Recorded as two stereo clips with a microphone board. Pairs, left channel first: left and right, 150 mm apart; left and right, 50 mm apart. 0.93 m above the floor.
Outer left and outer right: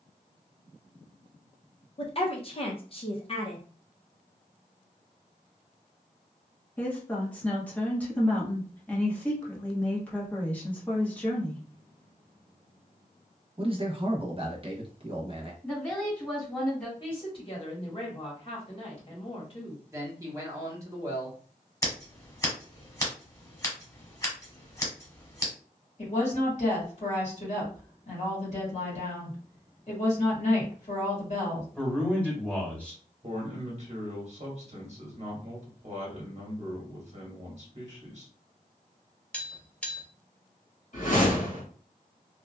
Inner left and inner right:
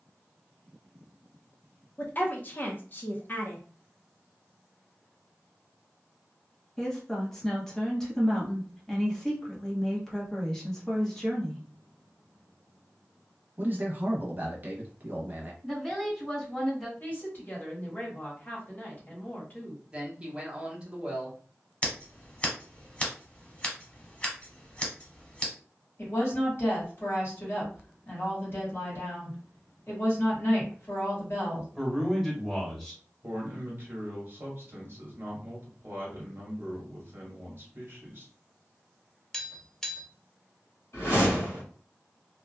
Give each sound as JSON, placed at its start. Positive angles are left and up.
{"t": 2.0, "sound": "a woman speaking", "side_deg": 40, "distance_m": 0.6}
{"t": 6.8, "sound": "a woman speaking", "side_deg": 10, "distance_m": 0.9}
{"t": 13.6, "sound": "a man speaking", "side_deg": -35, "distance_m": 0.8}
{"t": 15.6, "sound": "a woman speaking", "side_deg": 10, "distance_m": 1.9}
{"t": 17.0, "sound": "a woman speaking", "side_deg": 35, "distance_m": 1.1}
{"t": 19.9, "sound": "a man speaking", "side_deg": -20, "distance_m": 1.0}
{"t": 21.8, "sound": "scissors", "side_deg": 20, "distance_m": 1.0}
{"t": 26.0, "sound": "a woman speaking", "side_deg": 50, "distance_m": 1.7}
{"t": 31.8, "sound": "a man speaking", "side_deg": 10, "distance_m": 1.1}
{"t": 33.2, "sound": "a man speaking", "side_deg": -45, "distance_m": 1.2}
{"t": 39.3, "sound": "tapping", "side_deg": 10, "distance_m": 0.5}
{"t": 40.9, "sound": "a whoosh", "side_deg": 55, "distance_m": 1.7}